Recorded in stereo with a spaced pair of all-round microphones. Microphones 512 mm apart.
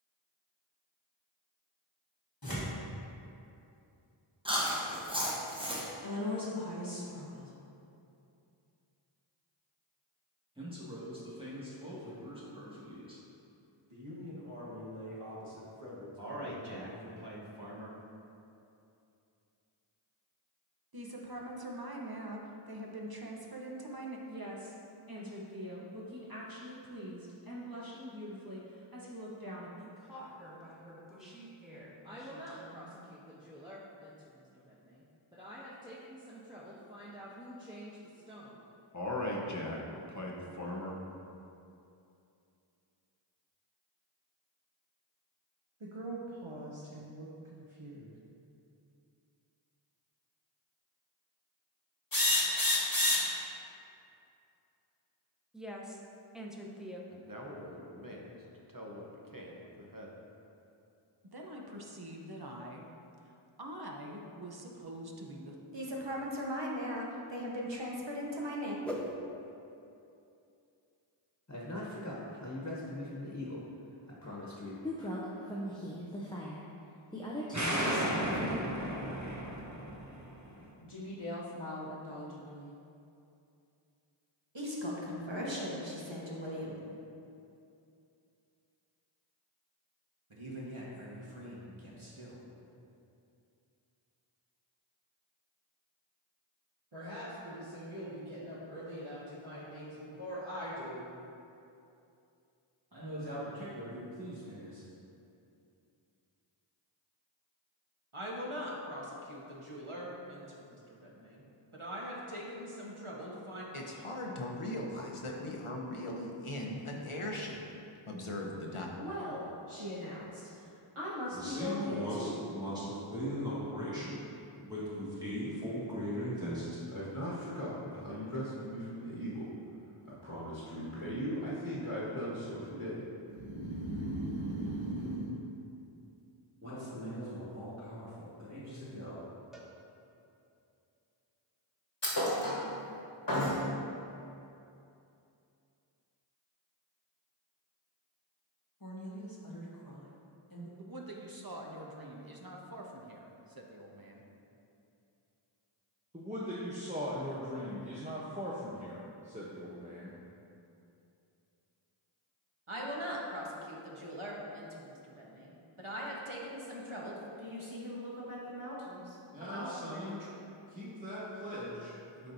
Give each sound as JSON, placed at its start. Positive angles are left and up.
{"t": 2.4, "sound": "tearing paper", "side_deg": 45, "distance_m": 2.0}
{"t": 4.5, "sound": "chewing", "side_deg": -10, "distance_m": 1.0}
{"t": 6.0, "sound": "a woman speaking", "side_deg": 40, "distance_m": 2.0}
{"t": 10.6, "sound": "a man speaking", "side_deg": -10, "distance_m": 1.9}
{"t": 13.9, "sound": "a man speaking", "side_deg": -80, "distance_m": 1.8}
{"t": 16.2, "sound": "a man speaking", "side_deg": -50, "distance_m": 1.4}
{"t": 20.9, "sound": "a woman speaking", "side_deg": -45, "distance_m": 0.8}
{"t": 24.3, "sound": "a woman speaking", "side_deg": -45, "distance_m": 1.2}
{"t": 29.8, "sound": "a woman speaking", "side_deg": -10, "distance_m": 1.6}
{"t": 32.0, "sound": "a woman speaking", "side_deg": -10, "distance_m": 0.8}
{"t": 38.9, "sound": "a man speaking", "side_deg": 35, "distance_m": 0.9}
{"t": 45.8, "sound": "a woman speaking", "side_deg": -70, "distance_m": 0.8}
{"t": 52.1, "sound": "a drill", "side_deg": 40, "distance_m": 1.1}
{"t": 55.5, "sound": "a woman speaking", "side_deg": 0, "distance_m": 0.7}
{"t": 57.1, "sound": "a man speaking", "side_deg": -40, "distance_m": 0.9}
{"t": 61.2, "sound": "a woman speaking", "side_deg": -50, "distance_m": 0.7}
{"t": 65.7, "sound": "a woman speaking", "side_deg": -55, "distance_m": 0.9}
{"t": 68.8, "sound": "a whoosh", "side_deg": 0, "distance_m": 0.6}
{"t": 71.5, "sound": "a man speaking", "side_deg": 30, "distance_m": 1.0}
{"t": 74.8, "sound": "a woman speaking", "side_deg": 10, "distance_m": 0.6}
{"t": 77.5, "sound": "an explosion", "side_deg": -35, "distance_m": 0.9}
{"t": 80.8, "sound": "a woman speaking", "side_deg": 75, "distance_m": 0.9}
{"t": 84.5, "sound": "a woman speaking", "side_deg": -60, "distance_m": 1.2}
{"t": 90.3, "sound": "a man speaking", "side_deg": -70, "distance_m": 1.5}
{"t": 96.9, "sound": "a woman speaking", "side_deg": -70, "distance_m": 1.6}
{"t": 102.9, "sound": "a man speaking", "side_deg": -45, "distance_m": 1.7}
{"t": 108.1, "sound": "a woman speaking", "side_deg": -70, "distance_m": 1.3}
{"t": 113.7, "sound": "a man speaking", "side_deg": 75, "distance_m": 0.9}
{"t": 119.0, "sound": "a woman speaking", "side_deg": -75, "distance_m": 1.4}
{"t": 121.3, "sound": "a man speaking", "side_deg": -10, "distance_m": 1.7}
{"t": 126.9, "sound": "a man speaking", "side_deg": 80, "distance_m": 1.6}
{"t": 133.3, "sound": "snoring", "side_deg": -65, "distance_m": 1.2}
{"t": 136.6, "sound": "a man speaking", "side_deg": -30, "distance_m": 2.0}
{"t": 139.5, "sound": "a cowbell", "side_deg": 0, "distance_m": 0.8}
{"t": 142.0, "sound": "a thud", "side_deg": 55, "distance_m": 1.5}
{"t": 148.8, "sound": "a woman speaking", "side_deg": 45, "distance_m": 1.4}
{"t": 150.8, "sound": "a man speaking", "side_deg": -45, "distance_m": 0.7}
{"t": 156.1, "sound": "a man speaking", "side_deg": -15, "distance_m": 0.7}
{"t": 162.7, "sound": "a woman speaking", "side_deg": -70, "distance_m": 1.2}
{"t": 167.4, "sound": "a woman speaking", "side_deg": -40, "distance_m": 1.9}
{"t": 169.3, "sound": "a man speaking", "side_deg": -15, "distance_m": 1.9}